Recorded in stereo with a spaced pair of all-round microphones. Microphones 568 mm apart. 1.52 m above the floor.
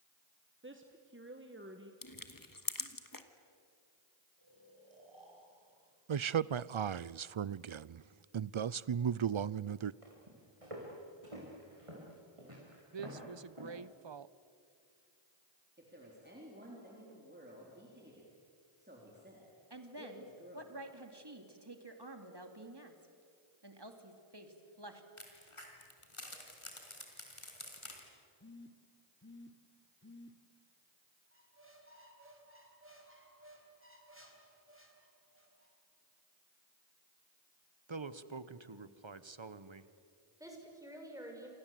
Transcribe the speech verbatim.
This peculiarity. I shut my eyes firm again, and thus we moved along another. This was a grave fault. If there was any one thing in the world he hated, so he said. And then, what right had she to take your arm without being asked? And Elsie's face flushed. Fellow spoken to replied sullenly. This peculiarity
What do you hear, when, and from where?
0.6 s a woman speaking: 20° right (ahead or behind), 1.4 m
2.0 s crushing: 35° left (ahead or behind), 1.6 m
4.4 s snoring: 50° right (ahead or behind), 6 m
6.1 s a man speaking: 60° right (ahead or behind), 0.5 m
10.0 s footsteps: 75° right (ahead or behind), 5.5 m; by 13.7 s 60° right (ahead or behind), 9 m
12.9 s a woman speaking: 50° right (ahead or behind), 0.6 m
15.8 s a woman speaking: 20° right (ahead or behind), 4 m
19.7 s a woman speaking: 45° right (ahead or behind), 2.5 m
25.2 s a crack: 60° left (ahead or behind), 4 m
28.4 s a phone buzzing: 20° left (ahead or behind), 1.3 m
31.3 s a squeak: 20° right (ahead or behind), 3.5 m
37.9 s a man speaking: 55° right (ahead or behind), 1.1 m
40.4 s a woman speaking: 5° right (ahead or behind), 5.5 m